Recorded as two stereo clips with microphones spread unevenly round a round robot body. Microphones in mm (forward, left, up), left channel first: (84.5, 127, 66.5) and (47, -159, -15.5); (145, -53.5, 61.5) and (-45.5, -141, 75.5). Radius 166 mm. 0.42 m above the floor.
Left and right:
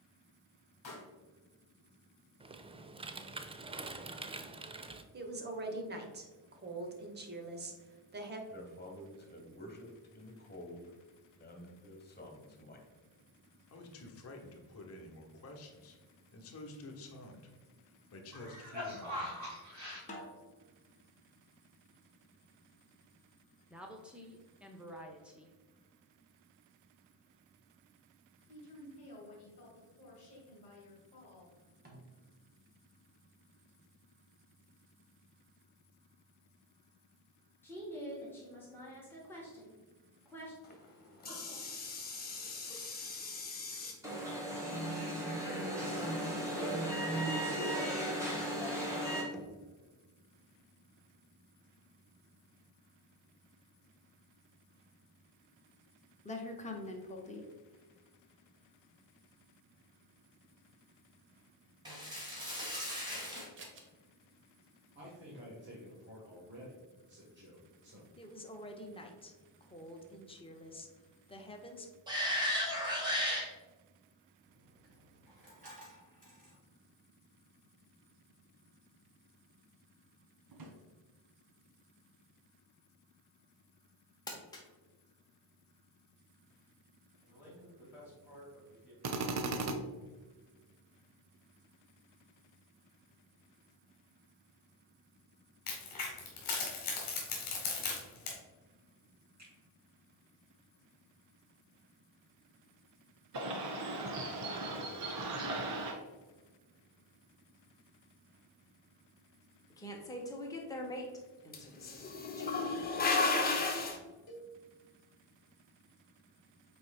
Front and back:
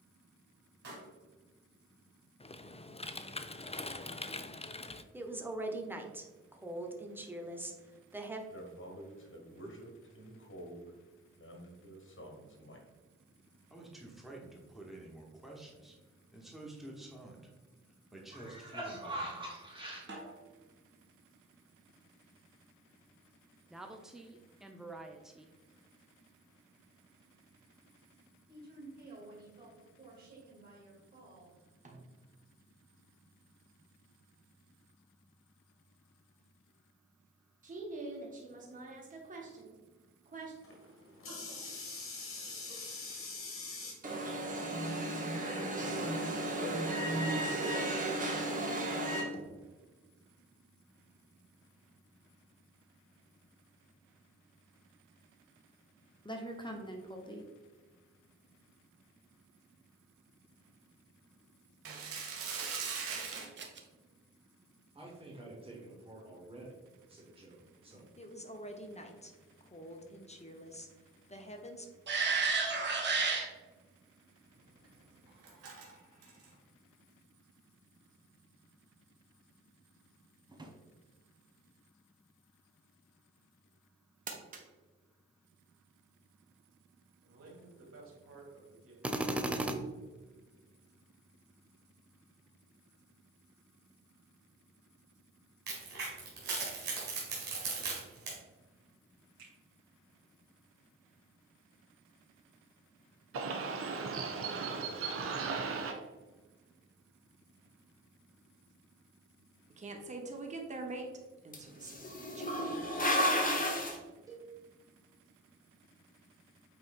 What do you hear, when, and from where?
0.8 s a pop: 155° left, 2.0 m
2.4 s typing on a keyboard: 35° right, 0.6 m
5.1 s a woman speaking: 75° right, 1.3 m
8.5 s a man speaking: 20° left, 1.8 m
13.7 s a man speaking: 110° left, 1.1 m
18.3 s a cough: 90° right, 2.5 m
20.1 s a snare drum: 150° left, 0.8 m
23.7 s a woman speaking: 60° right, 0.8 m
28.5 s a woman speaking: 160° left, 2.5 m
31.9 s a snare drum: 110° right, 1.5 m
37.6 s a woman speaking: 175° right, 1.3 m
40.6 s a running tap: 20° left, 1.8 m
44.0 s an alarm: 140° right, 1.7 m
49.3 s knocking: 25° right, 1.2 m
56.2 s a woman speaking: 10° left, 1.2 m
61.9 s dishes clattering: 170° right, 1.4 m
63.6 s scissors: 130° right, 1.1 m
65.0 s a man speaking: 95° right, 1.8 m
68.2 s a woman speaking: straight ahead, 1.1 m
72.1 s a shout: 155° right, 1.6 m
74.5 s a dropped coin: 165° right, 1.8 m
80.5 s a drawer: 85° right, 1.2 m
84.3 s crumpling: 175° left, 1.1 m
87.2 s a man speaking: 175° right, 2.5 m
89.0 s a drill: 70° right, 0.8 m
95.7 s a crack: 150° left, 1.6 m
99.4 s a finger snap: 150° right, 3 m
103.3 s a bird: 145° right, 0.9 m
109.7 s a woman speaking: straight behind, 1.1 m
111.5 s a toilet flushing: 20° left, 1.3 m
114.3 s a cowbell: 130° left, 1.3 m